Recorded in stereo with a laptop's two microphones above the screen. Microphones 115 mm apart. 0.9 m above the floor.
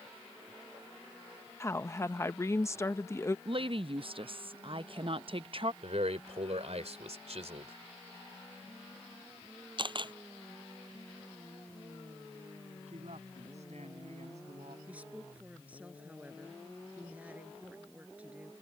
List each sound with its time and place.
1.6 s a woman speaking: 25° left (ahead or behind)
3.5 s a woman speaking: 50° right (ahead or behind)
5.8 s a man speaking: 70° right (ahead or behind)
9.8 s a camera shutter: 45° right (ahead or behind)
12.9 s a woman speaking: 75° right (ahead or behind)
14.9 s a woman speaking: 10° right (ahead or behind)